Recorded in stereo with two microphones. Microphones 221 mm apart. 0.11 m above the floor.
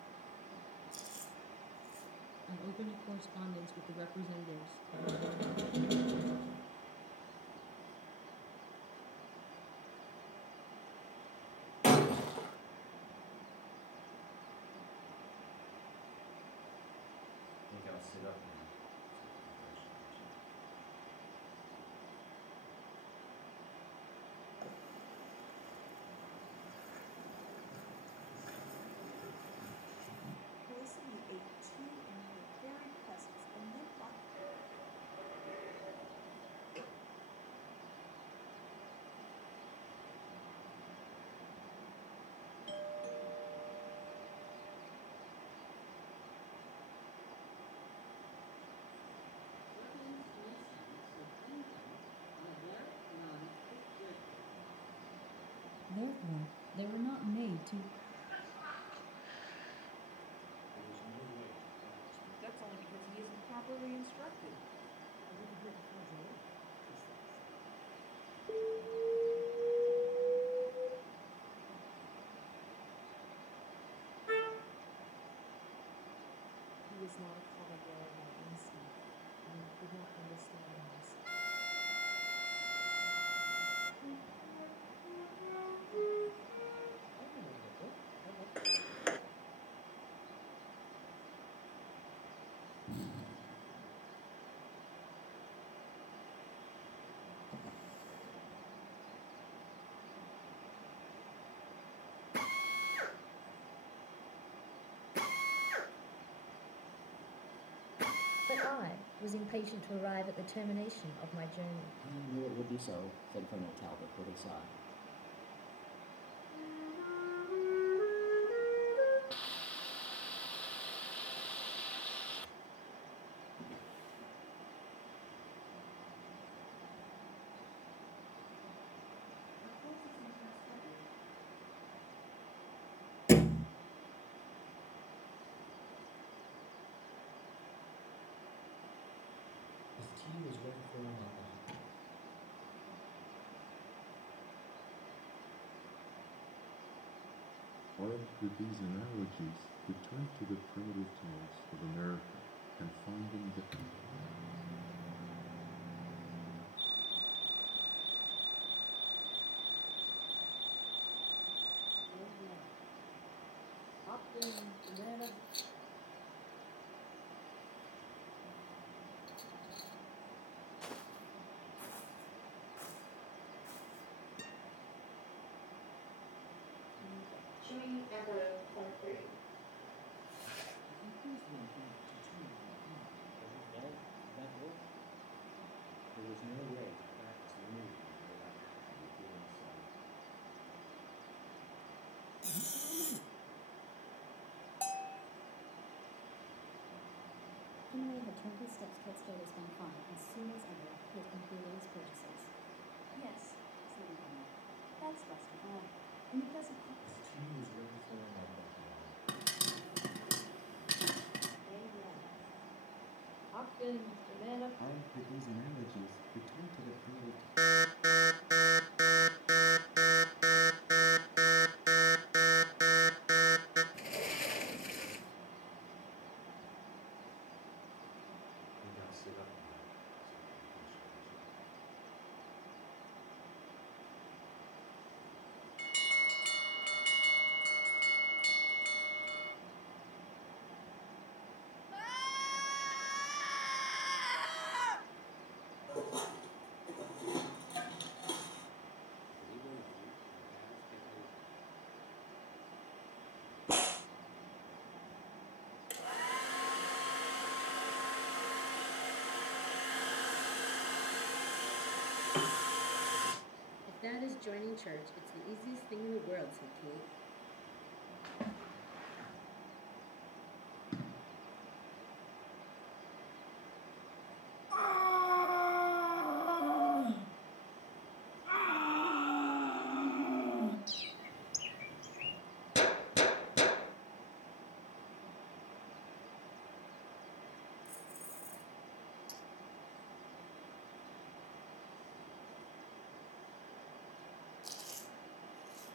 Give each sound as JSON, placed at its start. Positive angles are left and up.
{"t": 0.9, "sound": "chewing", "side_deg": -60, "distance_m": 3.0}
{"t": 2.5, "sound": "a woman speaking", "side_deg": -25, "distance_m": 1.5}
{"t": 4.9, "sound": "knocking", "side_deg": -60, "distance_m": 2.5}
{"t": 11.8, "sound": "breaking glass", "side_deg": 30, "distance_m": 4.5}
{"t": 17.7, "sound": "a man speaking", "side_deg": 80, "distance_m": 8.5}
{"t": 24.6, "sound": "a bird", "side_deg": -65, "distance_m": 6.5}
{"t": 30.7, "sound": "a woman speaking", "side_deg": 15, "distance_m": 3.5}
{"t": 34.4, "sound": "a dropped coin", "side_deg": -40, "distance_m": 3.0}
{"t": 36.8, "sound": "a gunshot", "side_deg": -40, "distance_m": 2.5}
{"t": 42.7, "sound": "a doorbell", "side_deg": -55, "distance_m": 4.5}
{"t": 49.7, "sound": "a man speaking", "side_deg": 65, "distance_m": 3.5}
{"t": 55.9, "sound": "a woman speaking", "side_deg": -25, "distance_m": 1.6}
{"t": 57.9, "sound": "a cough", "side_deg": 85, "distance_m": 9.5}
{"t": 60.7, "sound": "a man speaking", "side_deg": 65, "distance_m": 4.0}
{"t": 62.4, "sound": "a woman speaking", "side_deg": -5, "distance_m": 2.5}
{"t": 65.3, "sound": "a man speaking", "side_deg": -30, "distance_m": 5.5}
{"t": 68.5, "sound": "an alarm", "side_deg": -15, "distance_m": 3.0}
{"t": 74.3, "sound": "a trumpet", "side_deg": -60, "distance_m": 6.0}
{"t": 76.9, "sound": "a woman speaking", "side_deg": 10, "distance_m": 1.9}
{"t": 81.2, "sound": "a violin", "side_deg": 5, "distance_m": 0.5}
{"t": 84.0, "sound": "a flute", "side_deg": 40, "distance_m": 9.0}
{"t": 87.2, "sound": "a man speaking", "side_deg": 40, "distance_m": 2.5}
{"t": 88.6, "sound": "a sliding door", "side_deg": 5, "distance_m": 0.7}
{"t": 92.9, "sound": "an explosion", "side_deg": 50, "distance_m": 3.5}
{"t": 97.5, "sound": "a drawer", "side_deg": 25, "distance_m": 1.6}
{"t": 102.3, "sound": "a drill", "side_deg": -45, "distance_m": 5.5}
{"t": 108.5, "sound": "a woman speaking", "side_deg": 15, "distance_m": 1.6}
{"t": 112.0, "sound": "a man speaking", "side_deg": 25, "distance_m": 2.5}
{"t": 116.5, "sound": "a flute", "side_deg": 70, "distance_m": 6.0}
{"t": 119.3, "sound": "a hiss", "side_deg": 5, "distance_m": 0.8}
{"t": 123.6, "sound": "a drawer", "side_deg": 35, "distance_m": 6.0}
{"t": 129.6, "sound": "a woman speaking", "side_deg": 75, "distance_m": 6.5}
{"t": 133.3, "sound": "a thud", "side_deg": 15, "distance_m": 0.7}
{"t": 140.0, "sound": "a man speaking", "side_deg": 60, "distance_m": 4.5}
{"t": 141.7, "sound": "tapping", "side_deg": -20, "distance_m": 7.5}
{"t": 148.0, "sound": "a man speaking", "side_deg": 20, "distance_m": 1.3}
{"t": 153.7, "sound": "a microwave", "side_deg": -5, "distance_m": 1.1}
{"t": 156.8, "sound": "a fire alarm", "side_deg": -40, "distance_m": 4.0}
{"t": 162.1, "sound": "a woman speaking", "side_deg": 25, "distance_m": 4.5}
{"t": 164.4, "sound": "keys jangling", "side_deg": 20, "distance_m": 1.5}
{"t": 170.8, "sound": "footsteps", "side_deg": 5, "distance_m": 1.3}
{"t": 174.4, "sound": "a guitar", "side_deg": 40, "distance_m": 1.2}
{"t": 177.0, "sound": "chewing", "side_deg": 40, "distance_m": 9.0}
{"t": 180.9, "sound": "a woman speaking", "side_deg": -55, "distance_m": 2.5}
{"t": 183.4, "sound": "a man speaking", "side_deg": -30, "distance_m": 3.0}
{"t": 186.1, "sound": "a man speaking", "side_deg": -15, "distance_m": 2.5}
{"t": 192.4, "sound": "a zipper", "side_deg": 30, "distance_m": 1.4}
{"t": 194.8, "sound": "a bell", "side_deg": 10, "distance_m": 1.1}
{"t": 197.9, "sound": "a woman speaking", "side_deg": 10, "distance_m": 3.5}
{"t": 203.2, "sound": "a woman speaking", "side_deg": -10, "distance_m": 8.0}
{"t": 207.0, "sound": "a man speaking", "side_deg": -55, "distance_m": 7.0}
{"t": 209.3, "sound": "a pop", "side_deg": -70, "distance_m": 1.5}
{"t": 211.7, "sound": "a woman speaking", "side_deg": 5, "distance_m": 4.0}
{"t": 214.8, "sound": "a man speaking", "side_deg": 60, "distance_m": 4.0}
{"t": 217.6, "sound": "an alarm", "side_deg": -15, "distance_m": 0.9}
{"t": 223.9, "sound": "a sliding door", "side_deg": 40, "distance_m": 0.7}
{"t": 228.8, "sound": "a man speaking", "side_deg": 75, "distance_m": 5.0}
{"t": 235.8, "sound": "an alarm", "side_deg": -35, "distance_m": 1.0}
{"t": 241.9, "sound": "a shout", "side_deg": 5, "distance_m": 1.6}
{"t": 245.9, "sound": "dishes clattering", "side_deg": 20, "distance_m": 1.7}
{"t": 249.3, "sound": "a man speaking", "side_deg": 55, "distance_m": 3.0}
{"t": 253.7, "sound": "a crack", "side_deg": -10, "distance_m": 0.8}
{"t": 255.9, "sound": "a hair dryer", "side_deg": 85, "distance_m": 3.5}
{"t": 262.3, "sound": "a piano", "side_deg": 40, "distance_m": 2.0}
{"t": 263.9, "sound": "a woman speaking", "side_deg": 50, "distance_m": 2.5}
{"t": 268.2, "sound": "a splash", "side_deg": -5, "distance_m": 6.5}
{"t": 270.9, "sound": "an explosion", "side_deg": 20, "distance_m": 0.6}
{"t": 274.7, "sound": "a scream", "side_deg": 25, "distance_m": 1.9}
{"t": 280.9, "sound": "a bird", "side_deg": 65, "distance_m": 0.6}
{"t": 282.8, "sound": "a gunshot", "side_deg": 30, "distance_m": 0.5}
{"t": 287.9, "sound": "keys jangling", "side_deg": 70, "distance_m": 4.0}
{"t": 289.3, "sound": "a clink", "side_deg": -25, "distance_m": 4.5}
{"t": 294.6, "sound": "chewing", "side_deg": 0, "distance_m": 5.5}